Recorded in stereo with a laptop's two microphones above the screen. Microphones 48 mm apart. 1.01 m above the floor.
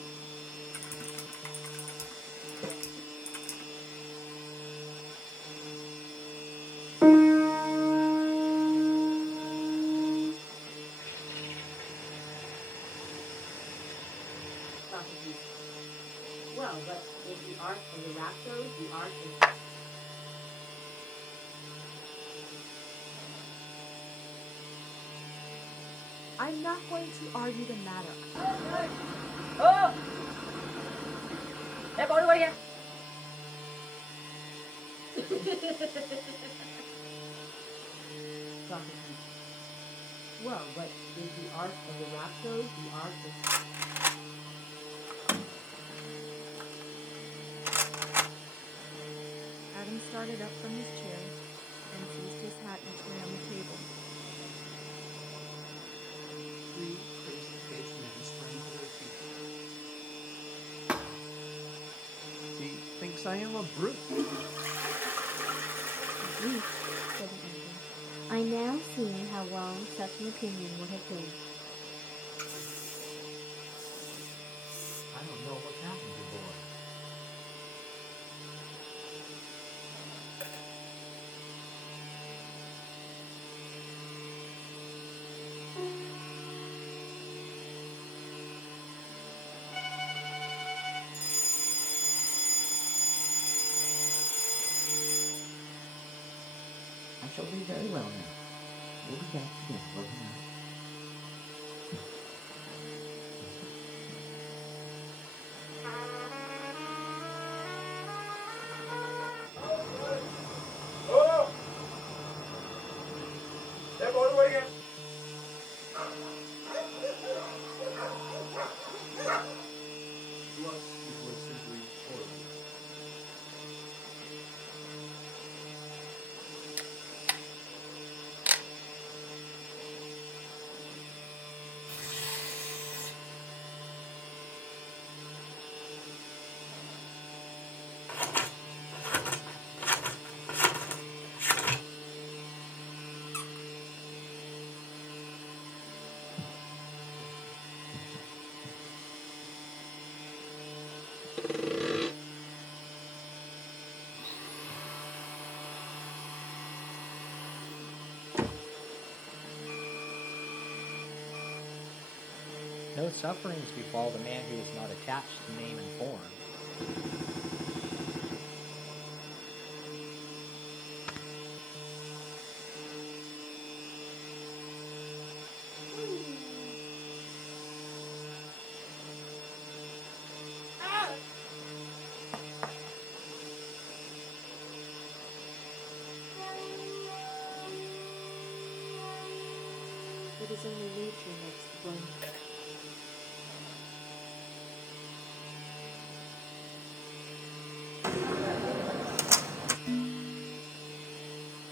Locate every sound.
0.7 s typing on a keyboard: 60° left (ahead or behind), 1.3 m
2.6 s a snare drum: 80° right, 2.5 m
7.0 s a piano: 30° right (ahead or behind), 0.8 m
11.0 s a bird: 70° left (ahead or behind), 2 m
14.9 s a man speaking: 65° left (ahead or behind), 4 m
19.4 s a clap: 10° right (ahead or behind), 0.7 m
26.4 s a woman speaking: 75° left (ahead or behind), 0.9 m
28.4 s a shout: 15° right (ahead or behind), 1.9 m
35.1 s laughter: 45° right (ahead or behind), 1.3 m
38.7 s a man speaking: 65° left (ahead or behind), 1.2 m
43.4 s a rattle: 50° right (ahead or behind), 1.5 m
49.7 s a woman speaking: 40° right (ahead or behind), 1.0 m
56.6 s a woman speaking: centre (ahead or behind), 3 m
60.9 s a thud: 20° right (ahead or behind), 0.6 m
62.6 s a man speaking: 10° left (ahead or behind), 0.6 m
64.1 s a toilet flushing: 50° right (ahead or behind), 1.4 m
66.2 s a woman speaking: 35° right (ahead or behind), 1.6 m
72.4 s a running tap: 45° left (ahead or behind), 7 m
75.1 s a man speaking: 45° left (ahead or behind), 5 m
80.4 s a dropped coin: 60° right (ahead or behind), 1.8 m
85.8 s a piano: 75° left (ahead or behind), 2.5 m
89.7 s a violin: 10° left (ahead or behind), 0.8 m
91.1 s a fire alarm: 50° left (ahead or behind), 2.5 m
97.2 s a man speaking: 70° right (ahead or behind), 1.2 m
101.9 s footsteps: 45° left (ahead or behind), 2.5 m; by 105.0 s 10° left (ahead or behind), 4 m
105.8 s a trumpet: 5° left (ahead or behind), 2.5 m
109.6 s a shout: 60° left (ahead or behind), 4 m
115.9 s a dog barking: 50° right (ahead or behind), 2.5 m
120.6 s a man speaking: 25° right (ahead or behind), 2.5 m
126.8 s a camera shutter: 35° right (ahead or behind), 0.6 m
131.9 s tearing paper: 40° left (ahead or behind), 6 m
138.1 s scissors: 45° left (ahead or behind), 1.7 m
143.3 s a squeak: 65° left (ahead or behind), 1.8 m
146.4 s footsteps: 20° right (ahead or behind), 1.4 m; by 151.3 s 55° left (ahead or behind), 3.5 m
151.4 s sawing: 5° left (ahead or behind), 1.6 m
154.1 s a blender: 40° left (ahead or behind), 1.7 m
158.3 s a door slam: 65° right (ahead or behind), 1.3 m
159.7 s typing on a keyboard: 70° left (ahead or behind), 5 m
162.9 s a man speaking: 30° left (ahead or behind), 0.9 m
166.8 s a gunshot: 35° left (ahead or behind), 6 m
171.1 s snoring: 25° left (ahead or behind), 0.5 m
175.9 s a child speaking: 30° right (ahead or behind), 1.4 m
180.8 s a scream: 65° right (ahead or behind), 3 m
182.3 s a crack: 35° right (ahead or behind), 1.2 m
186.3 s a flute: 55° left (ahead or behind), 5 m
190.4 s a woman speaking: 15° right (ahead or behind), 2 m
192.2 s a dropped coin: 10° left (ahead or behind), 3.5 m
198.0 s a door slam: 70° right (ahead or behind), 0.7 m
199.9 s dishes clattering: 75° left (ahead or behind), 5 m